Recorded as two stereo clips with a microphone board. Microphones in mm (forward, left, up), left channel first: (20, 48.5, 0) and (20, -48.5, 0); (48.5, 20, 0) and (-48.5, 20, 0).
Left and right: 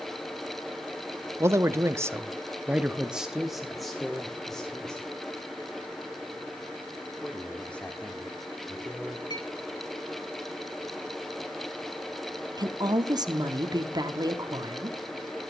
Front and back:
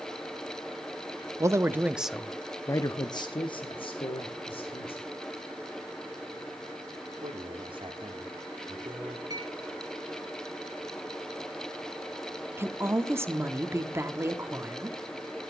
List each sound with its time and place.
1.4 s a man speaking: 140° right, 0.7 m; by 5.0 s 5° left, 1.7 m
7.2 s a man speaking: 165° left, 1.4 m
9.3 s a clink: 130° left, 3 m
12.6 s a woman speaking: 120° right, 0.9 m